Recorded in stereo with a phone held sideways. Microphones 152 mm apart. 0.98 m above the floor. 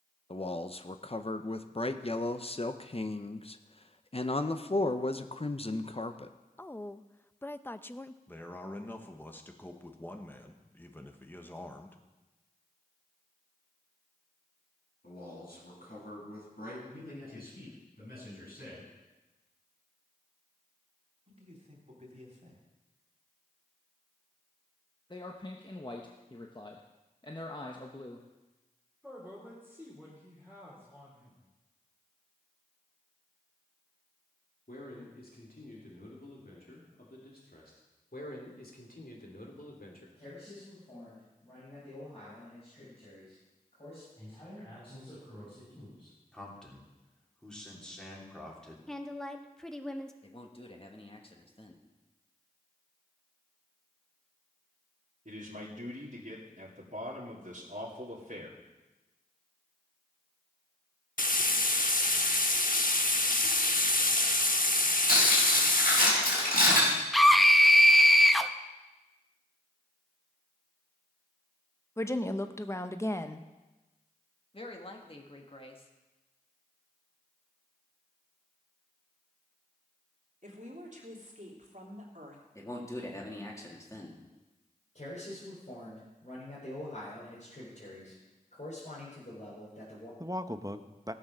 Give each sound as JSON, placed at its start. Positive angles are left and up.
{"t": 0.3, "sound": "a man speaking", "side_deg": 40, "distance_m": 0.7}
{"t": 6.6, "sound": "a woman speaking", "side_deg": 15, "distance_m": 0.5}
{"t": 8.3, "sound": "a man speaking", "side_deg": 10, "distance_m": 1.2}
{"t": 15.0, "sound": "a man speaking", "side_deg": 75, "distance_m": 7.5}
{"t": 16.9, "sound": "a man speaking", "side_deg": 80, "distance_m": 8.0}
{"t": 21.3, "sound": "a man speaking", "side_deg": -50, "distance_m": 3.0}
{"t": 25.1, "sound": "a man speaking", "side_deg": 30, "distance_m": 0.9}
{"t": 29.0, "sound": "a man speaking", "side_deg": 5, "distance_m": 3.0}
{"t": 34.7, "sound": "a man speaking", "side_deg": 75, "distance_m": 2.5}
{"t": 38.1, "sound": "a man speaking", "side_deg": 80, "distance_m": 3.0}
{"t": 40.2, "sound": "a man speaking", "side_deg": 45, "distance_m": 5.5}
{"t": 44.2, "sound": "a man speaking", "side_deg": 35, "distance_m": 6.5}
{"t": 46.3, "sound": "a man speaking", "side_deg": 5, "distance_m": 3.0}
{"t": 48.9, "sound": "a woman speaking", "side_deg": 5, "distance_m": 1.1}
{"t": 50.2, "sound": "a man speaking", "side_deg": 40, "distance_m": 1.6}
{"t": 55.2, "sound": "a man speaking", "side_deg": -55, "distance_m": 2.5}
{"t": 61.2, "sound": "frying", "side_deg": 65, "distance_m": 0.9}
{"t": 65.1, "sound": "cutlery clinking", "side_deg": 75, "distance_m": 5.5}
{"t": 67.1, "sound": "a scream", "side_deg": 0, "distance_m": 0.8}
{"t": 72.0, "sound": "a woman speaking", "side_deg": 20, "distance_m": 0.8}
{"t": 74.5, "sound": "a woman speaking", "side_deg": 35, "distance_m": 1.6}
{"t": 80.4, "sound": "a woman speaking", "side_deg": -55, "distance_m": 3.0}
{"t": 82.5, "sound": "a man speaking", "side_deg": 20, "distance_m": 2.5}
{"t": 85.0, "sound": "a man speaking", "side_deg": 50, "distance_m": 4.0}
{"t": 90.2, "sound": "a man speaking", "side_deg": -25, "distance_m": 0.7}